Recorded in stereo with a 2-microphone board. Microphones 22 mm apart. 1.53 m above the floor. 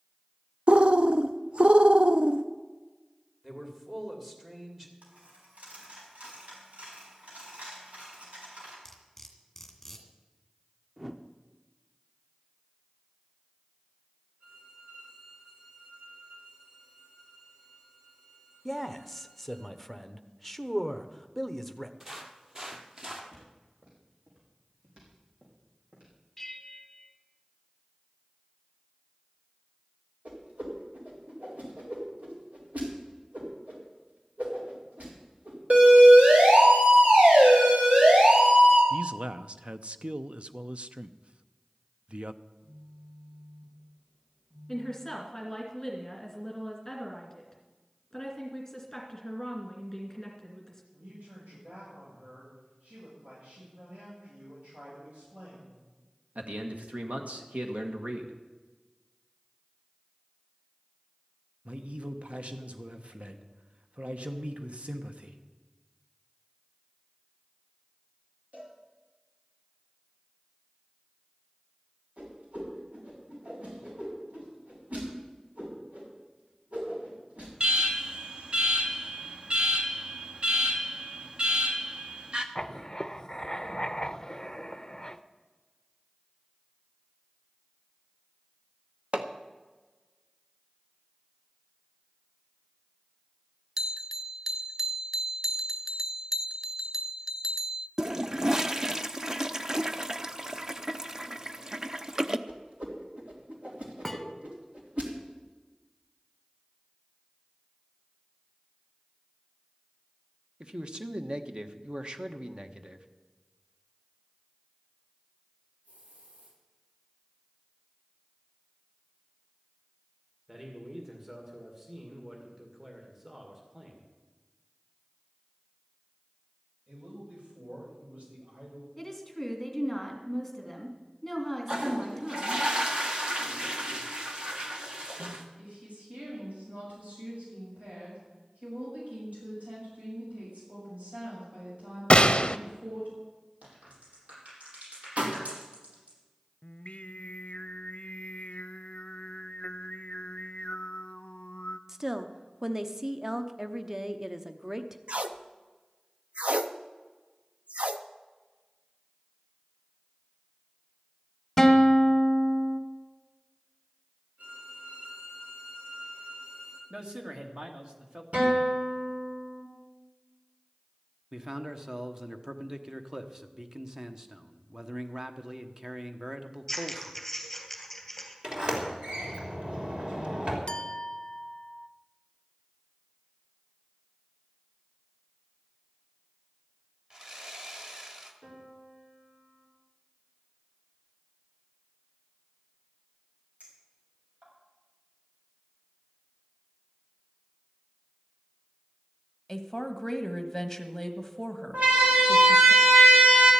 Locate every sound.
0.7 s a bird: 55° right (ahead or behind), 0.7 m
3.4 s a man speaking: 15° right (ahead or behind), 2.5 m
5.0 s a dropped coin: 80° right, 5 m
8.8 s cutlery clinking: 10° left (ahead or behind), 2 m
11.0 s a whoosh: 10° right (ahead or behind), 0.8 m
14.4 s a violin: 85° right, 8 m
18.6 s a man speaking: 5° left (ahead or behind), 1.0 m
22.0 s footsteps: 15° right (ahead or behind), 1.7 m; by 23.2 s 30° right (ahead or behind), 1.8 m
23.3 s footsteps: 50° right (ahead or behind), 7 m; by 26.2 s 55° right (ahead or behind), 5.5 m
26.4 s a bell: 10° left (ahead or behind), 2 m
30.2 s a whoosh: 85° right, 4.5 m
35.7 s a siren: 70° right (ahead or behind), 4.5 m; by 38.8 s 80° right, 8 m
38.9 s a man speaking: 50° right (ahead or behind), 0.6 m
42.4 s a phone buzzing: 70° right (ahead or behind), 8.5 m
44.7 s a woman speaking: 10° left (ahead or behind), 2.5 m
50.9 s a man speaking: 90° right, 8.5 m
56.4 s a man speaking: 75° right (ahead or behind), 1.6 m
61.6 s a man speaking: 55° right (ahead or behind), 1.2 m
68.5 s a cowbell: 65° right (ahead or behind), 7.5 m
72.2 s a whoosh: 70° right (ahead or behind), 7.5 m
77.6 s an alarm: 45° right (ahead or behind), 1.2 m
82.5 s writing: 25° left (ahead or behind), 0.6 m
89.1 s hammering: 55° right (ahead or behind), 1.0 m
93.8 s a bell: 15° right (ahead or behind), 0.6 m
98.0 s a toilet flushing: 20° right (ahead or behind), 0.6 m
102.5 s a whoosh: 65° right (ahead or behind), 3.5 m
104.0 s a thud: 5° left (ahead or behind), 1.0 m
110.6 s a man speaking: 40° right (ahead or behind), 1.0 m
115.8 s a hiss: 75° right (ahead or behind), 7 m
120.5 s a man speaking: 10° right (ahead or behind), 2 m
126.9 s a man speaking: 65° right (ahead or behind), 6.5 m
129.0 s a woman speaking: 5° left (ahead or behind), 3 m
131.7 s a toilet flushing: 45° right (ahead or behind), 1.6 m
135.6 s a woman speaking: 75° right (ahead or behind), 7 m
142.1 s a gunshot: 45° left (ahead or behind), 0.6 m
143.6 s a crack: 80° right, 8.5 m
145.2 s a pop: 70° right (ahead or behind), 2.5 m
146.6 s singing: 60° left (ahead or behind), 0.6 m
151.9 s a woman speaking: 15° right (ahead or behind), 0.8 m
155.1 s tape being pulled: 65° right (ahead or behind), 0.7 m
161.6 s a guitar: 10° left (ahead or behind), 1.3 m
164.4 s a violin: 70° right (ahead or behind), 8.5 m
166.9 s a man speaking: 35° right (ahead or behind), 1.9 m
168.3 s a guitar: 75° right (ahead or behind), 4 m
171.3 s a man speaking: 25° right (ahead or behind), 1.1 m
176.7 s scissors: 15° left (ahead or behind), 2.5 m
178.4 s a sliding door: 40° right (ahead or behind), 3 m
180.7 s a clink: 40° left (ahead or behind), 0.8 m
187.1 s sawing: 25° right (ahead or behind), 1.5 m
188.4 s a piano: 85° right, 4.5 m
193.6 s a clink: 70° right (ahead or behind), 7 m
199.5 s a woman speaking: 15° left (ahead or behind), 1.5 m
201.7 s a siren: 85° right, 3 m; by 203.5 s 80° right, 4 m